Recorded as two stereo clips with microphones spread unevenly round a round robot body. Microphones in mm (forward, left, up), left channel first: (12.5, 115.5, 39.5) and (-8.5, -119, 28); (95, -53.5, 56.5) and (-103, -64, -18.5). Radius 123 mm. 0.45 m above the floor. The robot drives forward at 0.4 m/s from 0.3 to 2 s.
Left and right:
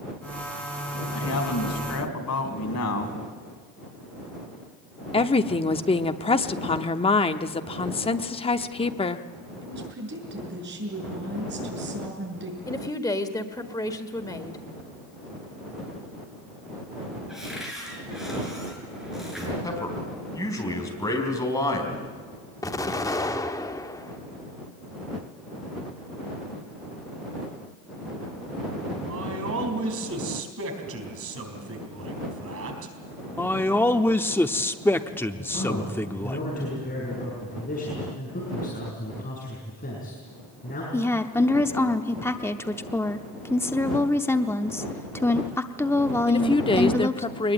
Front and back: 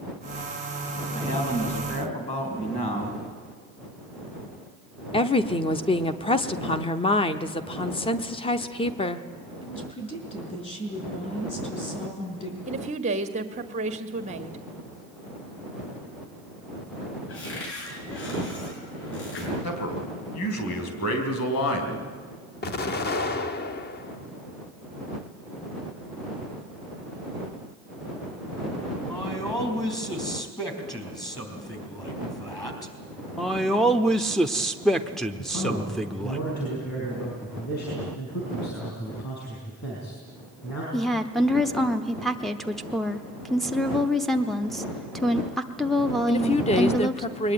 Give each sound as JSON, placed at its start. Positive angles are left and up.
{"t": 1.1, "sound": "a man speaking", "azimuth_deg": 65, "distance_m": 3.5}
{"t": 5.1, "sound": "a woman speaking", "azimuth_deg": 80, "distance_m": 0.9}
{"t": 9.6, "sound": "a woman speaking", "azimuth_deg": -50, "distance_m": 6.0}
{"t": 12.7, "sound": "a woman speaking", "azimuth_deg": 160, "distance_m": 1.6}
{"t": 17.3, "sound": "a cupboard door", "azimuth_deg": -5, "distance_m": 6.0}
{"t": 19.6, "sound": "a man speaking", "azimuth_deg": 10, "distance_m": 4.5}
{"t": 22.6, "sound": "an explosion", "azimuth_deg": 20, "distance_m": 1.2}
{"t": 29.1, "sound": "a man speaking", "azimuth_deg": -75, "distance_m": 4.5}
{"t": 33.4, "sound": "a man speaking", "azimuth_deg": 155, "distance_m": 0.8}
{"t": 35.4, "sound": "a man speaking", "azimuth_deg": 30, "distance_m": 5.5}
{"t": 40.9, "sound": "a woman speaking", "azimuth_deg": 155, "distance_m": 0.8}
{"t": 46.3, "sound": "a woman speaking", "azimuth_deg": 65, "distance_m": 0.7}